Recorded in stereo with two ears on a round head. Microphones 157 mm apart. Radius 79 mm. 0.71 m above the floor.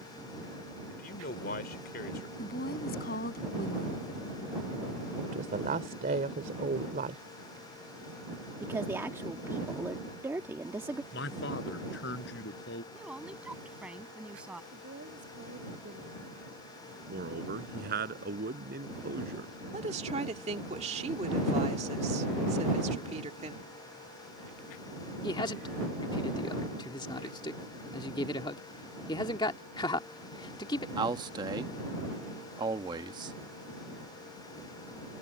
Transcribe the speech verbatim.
Do you know why she carries her? The boy was called William. It was the last day of his old life. Because the actual people are dirty and disagree. My father turned you to clothes. You only ducked Frank when you saw the boy was called William. Moreover, he had a wooden enclosure. Let us try to think what she would advise us, said Mister Peterkin. He hasn't, repeated the other to his knotted stick as he gave it a hug. He hasn't got, haha, to keep it. I'll stay. Always.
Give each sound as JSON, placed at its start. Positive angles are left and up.
{"t": 0.9, "sound": "a man speaking", "side_deg": 55}
{"t": 2.4, "sound": "a woman speaking", "side_deg": 55}
{"t": 5.2, "sound": "a woman speaking", "side_deg": -45}
{"t": 8.6, "sound": "a woman speaking", "side_deg": -15}
{"t": 11.1, "sound": "a man speaking", "side_deg": 65}
{"t": 12.9, "sound": "a woman speaking", "side_deg": -5}
{"t": 14.7, "sound": "a woman speaking", "side_deg": -60}
{"t": 17.1, "sound": "a man speaking", "side_deg": -55}
{"t": 19.7, "sound": "a woman speaking", "side_deg": -35}
{"t": 25.2, "sound": "a man speaking", "side_deg": 25}
{"t": 31.0, "sound": "a man speaking", "side_deg": -25}